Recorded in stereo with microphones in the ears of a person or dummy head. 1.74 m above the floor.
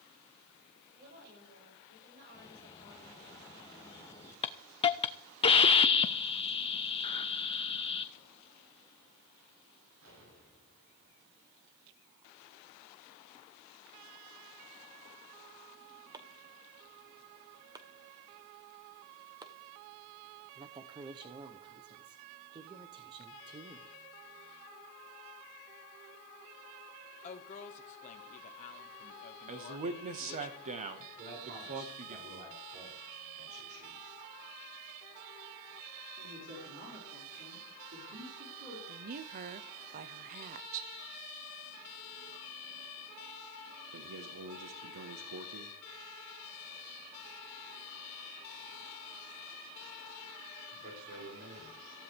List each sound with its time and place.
0.9 s a woman speaking: 55° right (ahead or behind), 7 m
2.3 s a bird: 25° left (ahead or behind), 3 m
4.4 s a hiss: 30° left (ahead or behind), 0.6 m
10.0 s an explosion: 85° right, 9.5 m
16.1 s chopping: 20° right (ahead or behind), 0.9 m
20.6 s a woman speaking: 25° right (ahead or behind), 0.7 m
27.2 s a woman speaking: 40° left (ahead or behind), 1.6 m
29.5 s a man speaking: 35° right (ahead or behind), 1.3 m
31.2 s a man speaking: 50° right (ahead or behind), 6.5 m
36.2 s a man speaking: 55° right (ahead or behind), 5.5 m
38.9 s a woman speaking: 45° right (ahead or behind), 0.7 m
43.9 s a man speaking: 65° right (ahead or behind), 1.2 m
50.7 s a man speaking: 50° right (ahead or behind), 6 m